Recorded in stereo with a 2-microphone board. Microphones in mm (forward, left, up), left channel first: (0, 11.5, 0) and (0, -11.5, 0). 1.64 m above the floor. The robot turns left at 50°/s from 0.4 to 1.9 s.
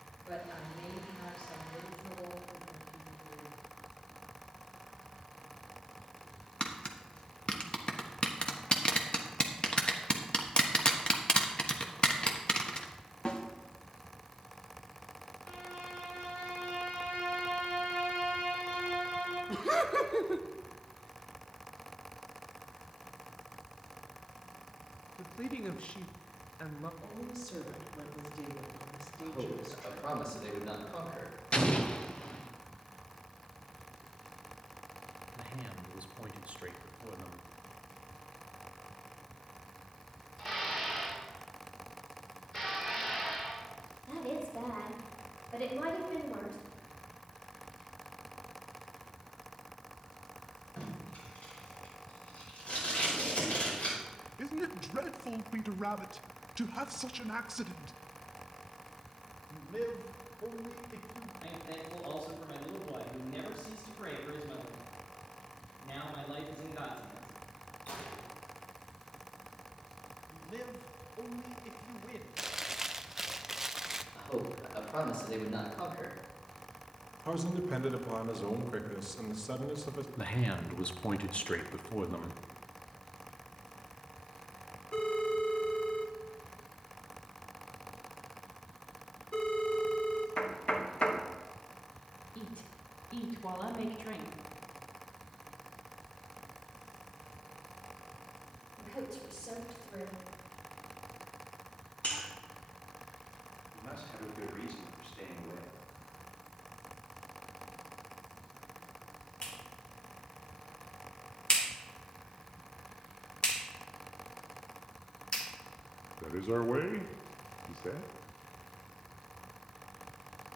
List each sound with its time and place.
0.2 s a woman speaking: 165° left, 6 m; by 3.5 s 90° left, 6 m
6.6 s tapping: 40° left (ahead or behind), 1.1 m
13.2 s a snare drum: 45° left (ahead or behind), 1.0 m
15.5 s a violin: 80° left, 6 m
19.5 s laughter: 10° left (ahead or behind), 0.7 m
25.2 s a woman speaking: 50° left (ahead or behind), 0.8 m
27.0 s a woman speaking: 10° left (ahead or behind), 3 m
29.2 s a man speaking: 35° left (ahead or behind), 3.5 m
31.5 s an explosion: 50° left (ahead or behind), 0.9 m
35.4 s a man speaking: 70° right (ahead or behind), 1.0 m
40.4 s dishes clattering: 25° left (ahead or behind), 4 m
44.1 s a woman speaking: 60° left (ahead or behind), 4 m
50.8 s tape being pulled: 80° left, 4.5 m
54.4 s a man speaking: 15° right (ahead or behind), 0.5 m
59.5 s a man speaking: 40° left (ahead or behind), 1.2 m
61.4 s a man speaking: 75° left (ahead or behind), 3.5 m
67.9 s a gunshot: 75° left (ahead or behind), 1.9 m
70.3 s a man speaking: 10° left (ahead or behind), 1.3 m
72.4 s chewing: 15° right (ahead or behind), 0.5 m
74.2 s a man speaking: 45° left (ahead or behind), 3 m
77.2 s a man speaking: 5° right (ahead or behind), 1.2 m
80.2 s a man speaking: 55° left (ahead or behind), 0.8 m
84.9 s a phone ringing: 40° left (ahead or behind), 1.7 m
90.4 s knocking: 55° left (ahead or behind), 1.1 m
92.3 s a woman speaking: 75° left (ahead or behind), 2 m
98.8 s a woman speaking: 25° left (ahead or behind), 6.5 m
102.0 s a buzzer: 80° left, 3 m
103.7 s a man speaking: 55° left (ahead or behind), 4.5 m
109.4 s a clap: 40° left (ahead or behind), 2 m
116.2 s a man speaking: 55° left (ahead or behind), 0.5 m